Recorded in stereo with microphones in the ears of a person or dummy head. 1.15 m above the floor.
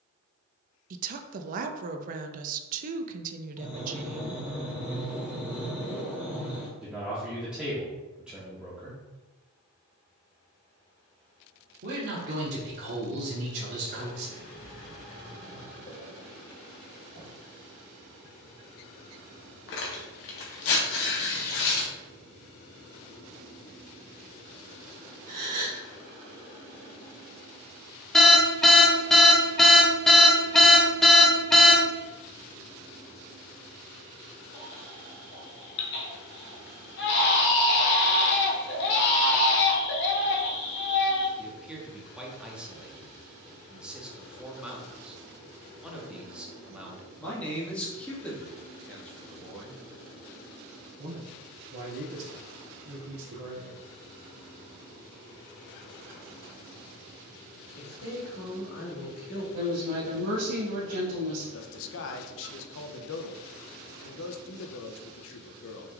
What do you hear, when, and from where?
0.9 s a woman speaking: 45° right (ahead or behind), 0.5 m
3.6 s breathing: 5° right (ahead or behind), 1.9 m
6.8 s a man speaking: 5° right (ahead or behind), 1.0 m
11.8 s a man speaking: 55° right (ahead or behind), 1.2 m
14.4 s a splash: 50° left (ahead or behind), 2 m
19.7 s tearing paper: 55° left (ahead or behind), 0.8 m
25.3 s a gasp: 45° right (ahead or behind), 1.9 m
28.1 s an alarm: centre (ahead or behind), 0.7 m
34.5 s a baby crying: 65° left (ahead or behind), 1.0 m
41.4 s a man speaking: 5° right (ahead or behind), 1.1 m
47.2 s a man speaking: 10° left (ahead or behind), 1.5 m
51.0 s a man speaking: 75° right (ahead or behind), 1.7 m
57.8 s a woman speaking: 70° left (ahead or behind), 1.8 m
59.5 s a woman speaking: 90° right, 1.2 m
61.5 s a man speaking: 70° left (ahead or behind), 0.6 m